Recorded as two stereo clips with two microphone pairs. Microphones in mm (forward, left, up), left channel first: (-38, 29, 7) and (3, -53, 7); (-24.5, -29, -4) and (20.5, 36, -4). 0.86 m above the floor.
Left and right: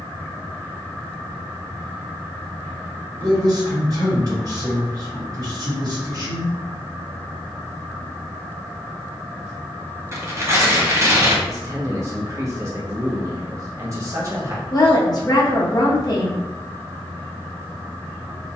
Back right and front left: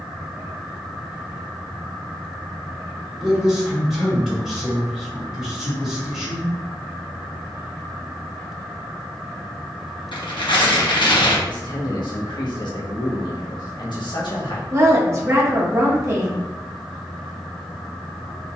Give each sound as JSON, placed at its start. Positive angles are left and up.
{"t": 3.2, "sound": "a man speaking", "azimuth_deg": -30, "distance_m": 2.0}
{"t": 10.1, "sound": "tearing paper", "azimuth_deg": -125, "distance_m": 0.9}
{"t": 11.4, "sound": "a man speaking", "azimuth_deg": -120, "distance_m": 1.1}
{"t": 14.7, "sound": "a woman speaking", "azimuth_deg": 95, "distance_m": 0.8}